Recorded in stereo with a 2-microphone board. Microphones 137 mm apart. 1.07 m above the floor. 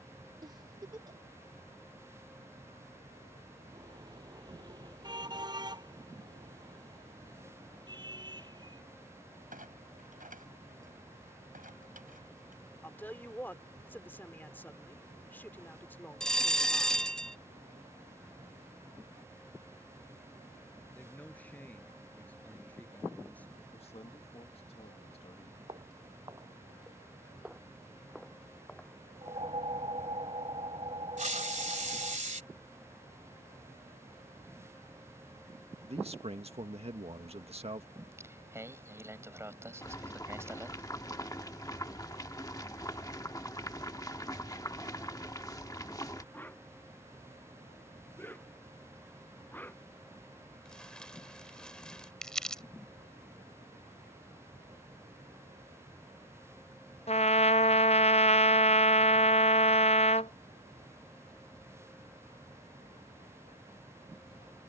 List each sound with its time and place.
0.4 s a giggle: 30° right (ahead or behind)
3.7 s a car horn: 30° right (ahead or behind)
9.5 s a clunk: 85° right
12.8 s a woman speaking: 15° left (ahead or behind)
16.2 s a bell: 5° left (ahead or behind)
20.9 s a man speaking: 10° left (ahead or behind)
23.7 s a man speaking: 45° left (ahead or behind)
25.7 s footsteps: 40° right (ahead or behind); by 30.0 s 20° left (ahead or behind)
29.2 s a whoosh: 45° right (ahead or behind)
31.2 s a hiss: 65° right (ahead or behind)
35.8 s a man speaking: 50° right (ahead or behind)
38.0 s singing: 20° right (ahead or behind)
39.8 s boiling: 25° left (ahead or behind)
46.3 s a whoosh: 15° left (ahead or behind)
50.6 s crumpling: 5° left (ahead or behind)
52.2 s crumpling: 5° left (ahead or behind)
57.1 s a trumpet: 50° left (ahead or behind)